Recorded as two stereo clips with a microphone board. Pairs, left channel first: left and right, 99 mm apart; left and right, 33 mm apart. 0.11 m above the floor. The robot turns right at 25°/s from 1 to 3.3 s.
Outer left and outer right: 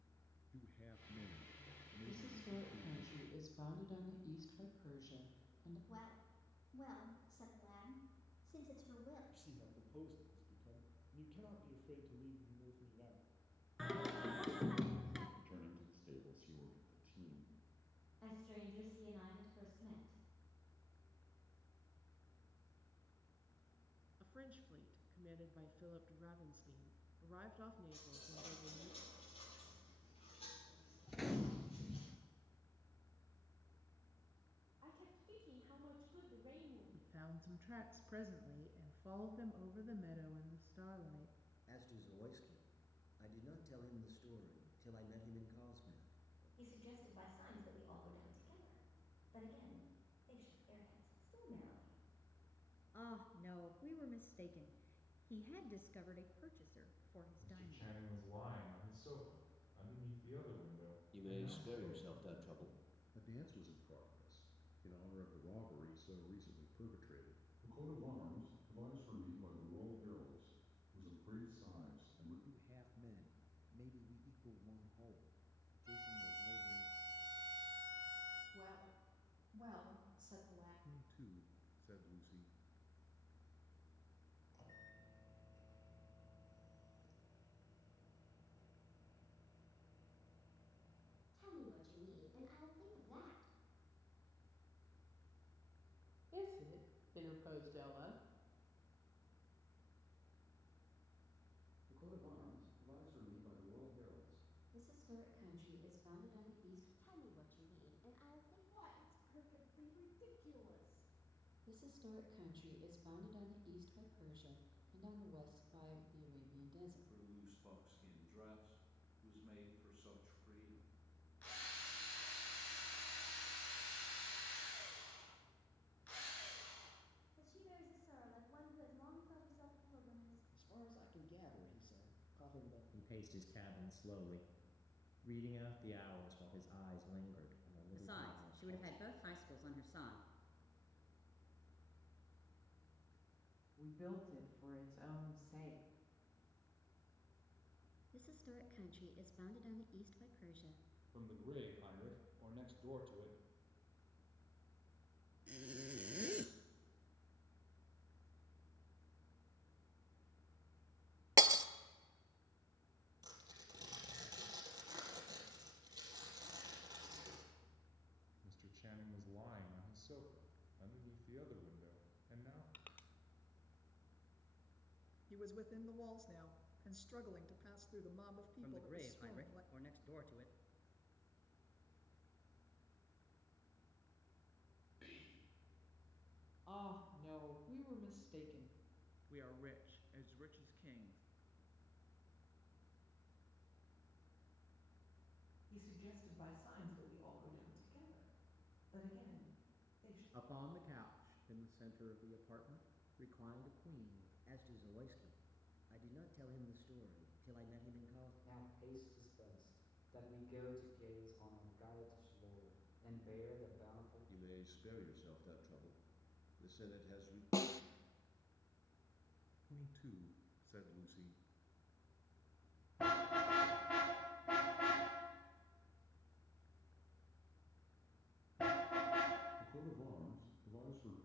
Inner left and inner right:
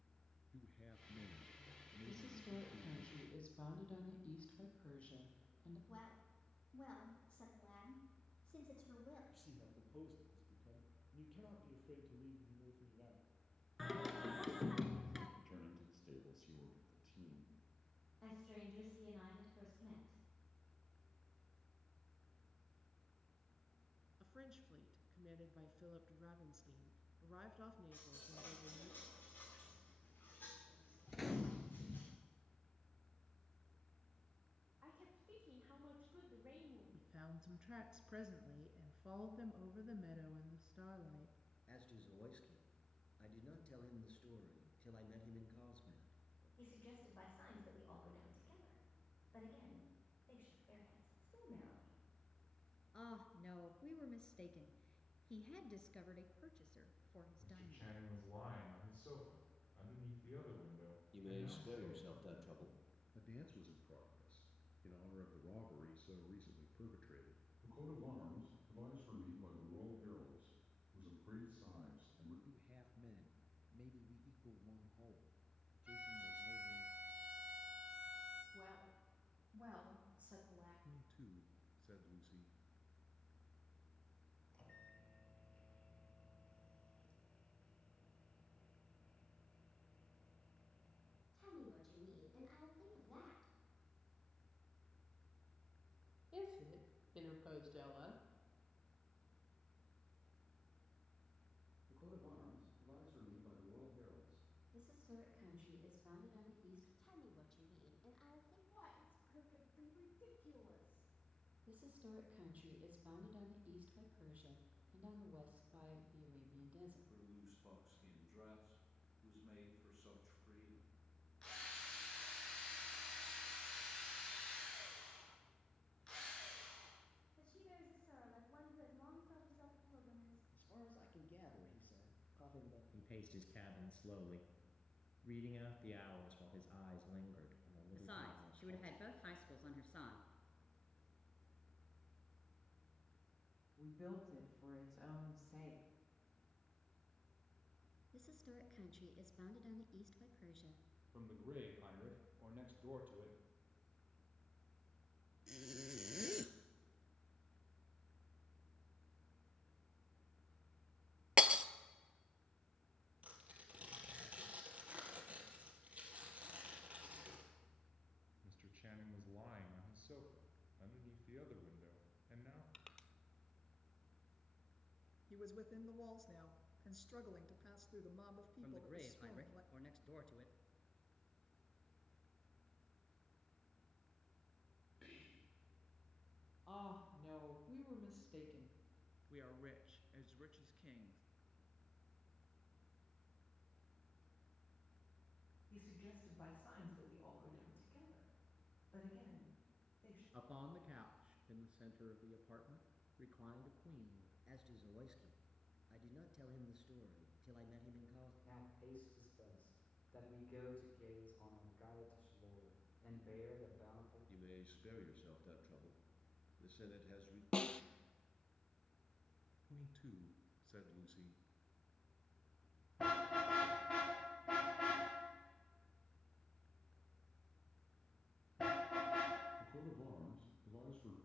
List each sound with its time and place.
0.5 s a man speaking: 150° left, 1.2 m; by 3.0 s 160° right, 1.2 m
2.0 s a woman speaking: 10° left, 4 m; by 5.8 s 40° left, 4 m
5.9 s a woman speaking: 40° left (ahead or behind), 5.5 m
9.3 s a man speaking: centre (ahead or behind), 3.5 m
13.8 s singing: 5° right (ahead or behind), 1.4 m
15.4 s a man speaking: 15° right (ahead or behind), 3 m
18.2 s a woman speaking: 5° left (ahead or behind), 5.5 m
24.2 s a woman speaking: 15° right (ahead or behind), 1.4 m
27.9 s a dropped coin: 75° left (ahead or behind), 7.5 m
31.1 s a gunshot: centre (ahead or behind), 1.1 m
34.8 s a woman speaking: 55° right (ahead or behind), 7.5 m
36.9 s a woman speaking: 25° right (ahead or behind), 1.2 m
41.7 s a man speaking: 35° left (ahead or behind), 2 m
46.6 s a woman speaking: 80° left, 8.5 m
52.9 s a woman speaking: 20° left (ahead or behind), 1.5 m
57.4 s a man speaking: 45° left (ahead or behind), 8.5 m
61.1 s a man speaking: centre (ahead or behind), 3.5 m
63.1 s a man speaking: 40° left (ahead or behind), 1.5 m
67.6 s a man speaking: 55° right (ahead or behind), 8.5 m
72.5 s a man speaking: 30° right (ahead or behind), 1.6 m
75.9 s a violin: 45° right (ahead or behind), 2.5 m
78.5 s a woman speaking: 45° right (ahead or behind), 7 m
80.8 s a man speaking: 25° left (ahead or behind), 1.2 m
84.5 s a microwave: 35° left (ahead or behind), 2.0 m
91.3 s a woman speaking: centre (ahead or behind), 6 m
96.3 s a woman speaking: 25° right (ahead or behind), 3 m
101.9 s a man speaking: 30° right (ahead or behind), 5 m
104.7 s a woman speaking: 40° right (ahead or behind), 6.5 m
107.0 s a woman speaking: 20° left (ahead or behind), 4 m
108.7 s a woman speaking: 75° left (ahead or behind), 6.5 m
111.7 s a woman speaking: 50° right (ahead or behind), 4 m
117.1 s a man speaking: 10° right (ahead or behind), 6.5 m
121.4 s a drill: 15° left (ahead or behind), 7.5 m
127.4 s a woman speaking: 35° left (ahead or behind), 6 m
130.5 s a man speaking: 60° left (ahead or behind), 3 m
132.9 s a man speaking: 40° left (ahead or behind), 1.5 m
137.9 s a woman speaking: 40° left (ahead or behind), 1.4 m
143.8 s a woman speaking: 10° left (ahead or behind), 4.5 m
148.1 s a woman speaking: 15° left (ahead or behind), 1.5 m
151.1 s a man speaking: 60° right (ahead or behind), 3 m
155.5 s a zipper: 15° right (ahead or behind), 0.8 m
161.4 s breaking glass: 35° right (ahead or behind), 0.6 m
163.2 s tearing paper: 40° right (ahead or behind), 2.5 m
168.4 s a man speaking: 45° right (ahead or behind), 1.9 m
172.7 s crushing: 20° left (ahead or behind), 0.6 m
175.3 s a woman speaking: 5° left (ahead or behind), 1.4 m
178.6 s a man speaking: 20° left (ahead or behind), 1.2 m
185.0 s whispering: 5° left (ahead or behind), 9.5 m
186.7 s a woman speaking: centre (ahead or behind), 3 m
189.3 s a woman speaking: 20° right (ahead or behind), 1.2 m
195.7 s a woman speaking: 65° left (ahead or behind), 8.5 m
200.3 s a man speaking: 35° right (ahead or behind), 1.3 m
204.5 s a man speaking: 20° right (ahead or behind), 1.3 m
208.4 s a man speaking: 50° left (ahead or behind), 6 m
214.3 s a man speaking: 40° left (ahead or behind), 2 m
217.5 s a snare drum: 35° left (ahead or behind), 0.6 m
219.7 s a man speaking: 25° left (ahead or behind), 1.6 m
223.0 s a car horn: 10° left (ahead or behind), 6.5 m
229.6 s a man speaking: 30° left (ahead or behind), 2.5 m